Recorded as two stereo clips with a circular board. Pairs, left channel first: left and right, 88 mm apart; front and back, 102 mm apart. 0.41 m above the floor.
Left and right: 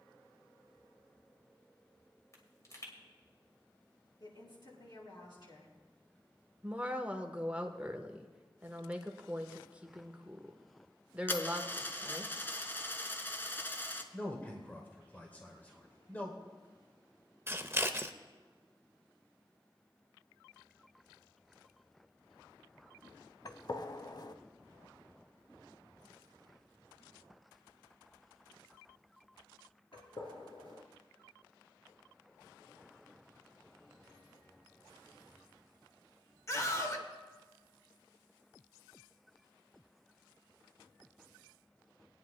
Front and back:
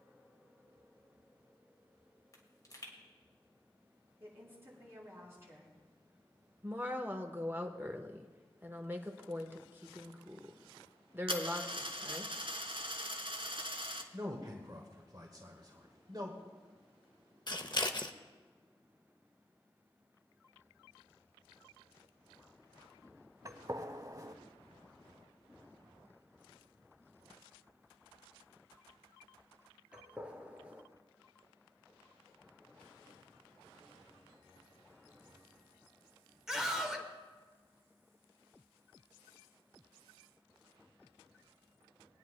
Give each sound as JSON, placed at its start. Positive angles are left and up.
{"t": 2.3, "sound": "a pop", "azimuth_deg": 45, "distance_m": 2.0}
{"t": 4.2, "sound": "a woman speaking", "azimuth_deg": 115, "distance_m": 5.0}
{"t": 6.6, "sound": "a woman speaking", "azimuth_deg": -145, "distance_m": 0.9}
{"t": 11.3, "sound": "a dropped coin", "azimuth_deg": 155, "distance_m": 0.9}
{"t": 14.1, "sound": "a man speaking", "azimuth_deg": 155, "distance_m": 1.3}
{"t": 17.5, "sound": "scissors", "azimuth_deg": -30, "distance_m": 0.6}
{"t": 23.4, "sound": "a gunshot", "azimuth_deg": 125, "distance_m": 0.5}
{"t": 29.9, "sound": "a gunshot", "azimuth_deg": 100, "distance_m": 2.5}
{"t": 36.5, "sound": "a scream", "azimuth_deg": 100, "distance_m": 1.3}